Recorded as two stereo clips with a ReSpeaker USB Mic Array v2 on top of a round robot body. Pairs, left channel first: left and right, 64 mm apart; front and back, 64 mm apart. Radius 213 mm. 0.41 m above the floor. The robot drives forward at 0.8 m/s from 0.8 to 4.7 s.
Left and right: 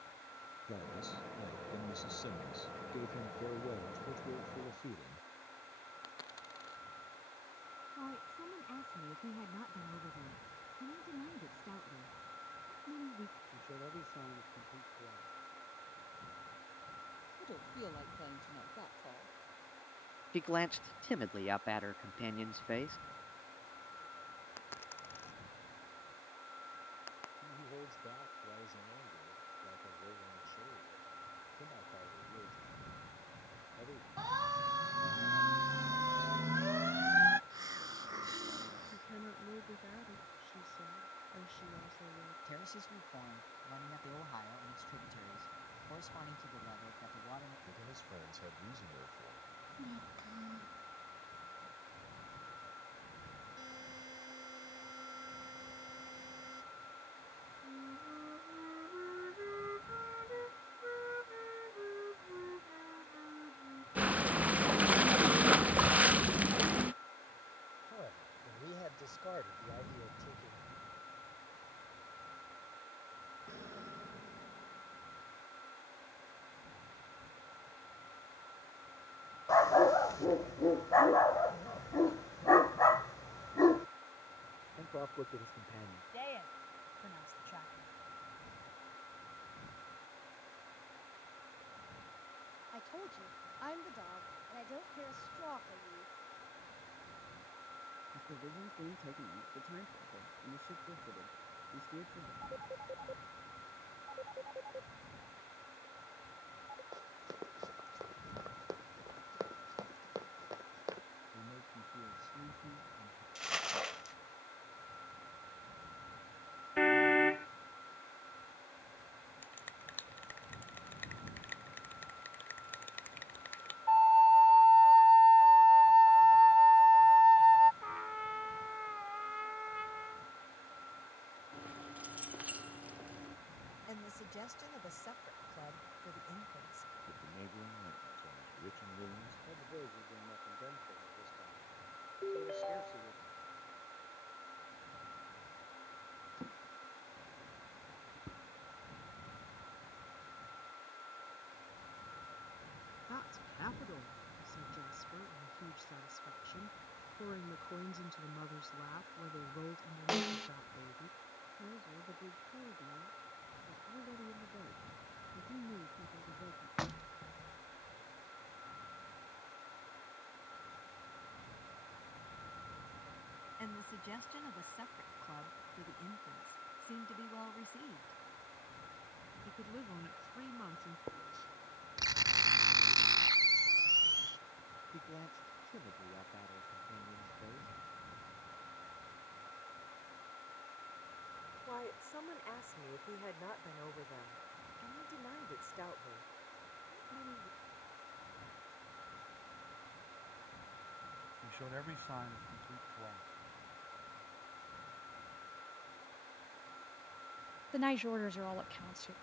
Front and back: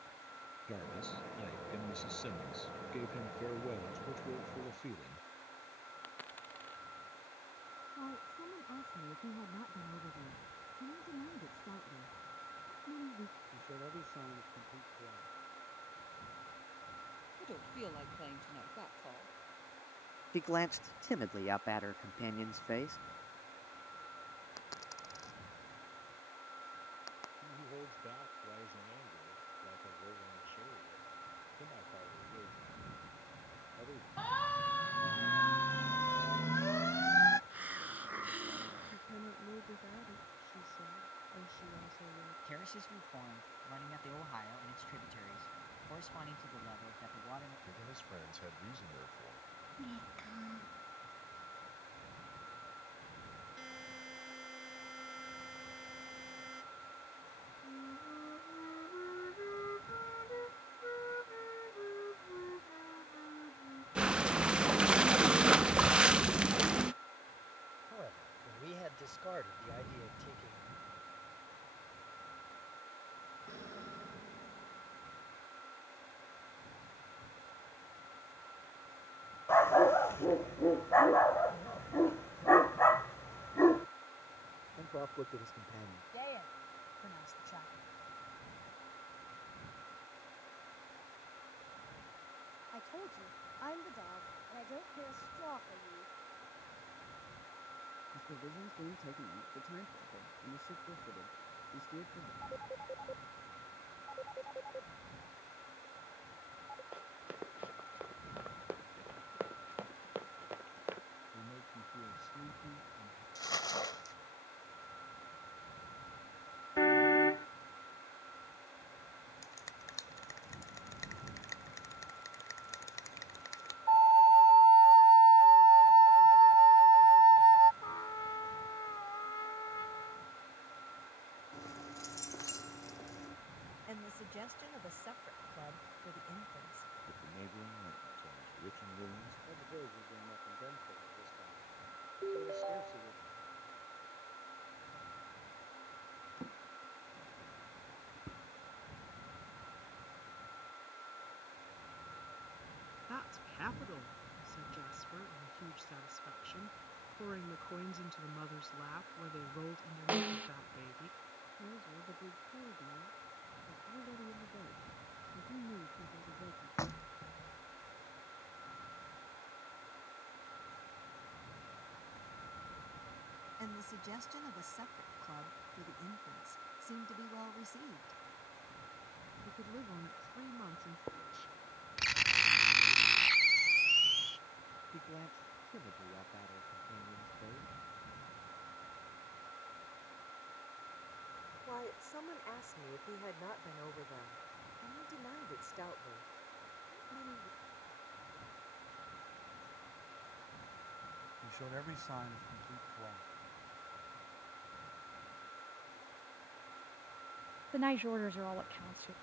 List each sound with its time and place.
0.7 s a man speaking: 75° left; by 5.3 s 90° left
6.0 s a dropped coin: 65° left
8.0 s a woman speaking: 5° left
13.5 s a man speaking: 140° left
17.4 s a woman speaking: 80° left
20.3 s a man speaking: 25° left
24.6 s a dropped coin: 30° left
27.4 s a man speaking: 125° left
34.2 s a siren: 65° right; by 37.4 s 35° right
37.5 s a hiss: 115° right
38.9 s a woman speaking: 5° left
42.5 s a man speaking: 75° left
47.7 s a man speaking: 105° right
49.8 s a child speaking: 80° right
53.6 s a buzzer: 95° right
57.6 s a flute: 35° right
64.0 s breathing: 125° right
67.9 s a man speaking: 100° left
73.5 s an explosion: 135° right
79.5 s a dog barking: 50° left
84.8 s a man speaking: 35° left
86.1 s a woman speaking: 35° left
92.7 s a woman speaking: 10° left
98.1 s a man speaking: 40° right
102.4 s a phone ringing: 75° right
106.9 s running footsteps: 110° right; by 111.0 s 125° right
111.3 s a man speaking: 95° right
113.3 s crumpling: 10° right
116.8 s a car horn: 10° left
119.4 s a finger snap: 30° left
123.9 s a flute: 165° right
127.8 s a trumpet: 10° right
131.5 s keys jangling: 25° right
133.9 s a woman speaking: 125° left
137.1 s a man speaking: 45° left
139.5 s a man speaking: 170° left
142.2 s a ringtone: 175° left
146.4 s a drawer: 130° right
153.1 s a woman speaking: 100° left
160.1 s a snare drum: 170° right
161.6 s a woman speaking: 10° left
166.8 s knocking: 5° right
173.6 s a woman speaking: 155° left
179.4 s a woman speaking: 175° right
181.1 s writing: 85° right
184.9 s a man speaking: 50° left
191.7 s a woman speaking: 35° left
201.4 s a man speaking: 145° right
207.7 s a woman speaking: 165° left